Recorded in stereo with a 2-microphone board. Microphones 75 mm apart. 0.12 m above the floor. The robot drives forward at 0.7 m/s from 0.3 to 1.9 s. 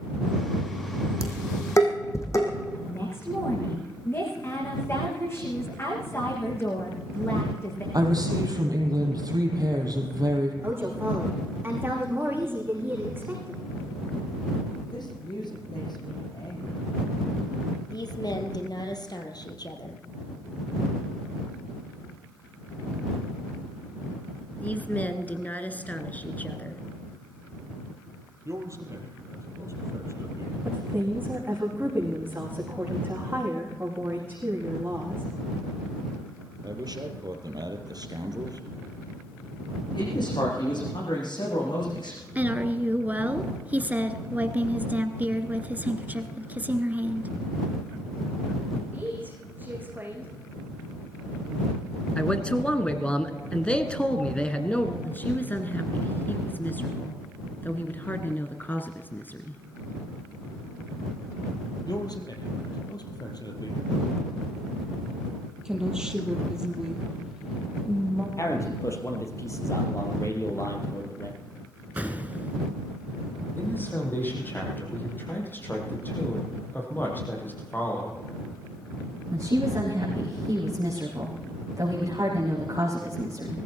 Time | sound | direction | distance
1.2 | dishes clattering | 50° left (ahead or behind) | 3.5 m
2.7 | a woman speaking | 35° left (ahead or behind) | 8.5 m
7.9 | a woman speaking | 60° right (ahead or behind) | 4 m
10.6 | a woman speaking | 30° right (ahead or behind) | 6.5 m
14.9 | a woman speaking | 75° left (ahead or behind) | 6 m
17.9 | a woman speaking | 65° left (ahead or behind) | 2.5 m
24.6 | a woman speaking | 20° left (ahead or behind) | 1.5 m
28.4 | a man speaking | 40° right (ahead or behind) | 3.5 m
30.6 | a woman speaking | 25° right (ahead or behind) | 6.5 m
36.6 | a man speaking | 60° right (ahead or behind) | 2.5 m
40.0 | a man speaking | 80° left | 9 m
42.4 | a woman speaking | 20° right (ahead or behind) | 1.3 m
48.9 | a woman speaking | 25° right (ahead or behind) | 5.5 m
52.2 | a man speaking | 15° left (ahead or behind) | 1.3 m
55.0 | a woman speaking | 25° left (ahead or behind) | 1.3 m
61.9 | a man speaking | 65° left (ahead or behind) | 3 m
65.7 | a woman speaking | 10° right (ahead or behind) | 3 m
68.4 | a man speaking | 40° left (ahead or behind) | 3 m
72.0 | an explosion | 20° right (ahead or behind) | 1.1 m
73.6 | a man speaking | 25° left (ahead or behind) | 5 m
79.3 | a woman speaking | 40° right (ahead or behind) | 5.5 m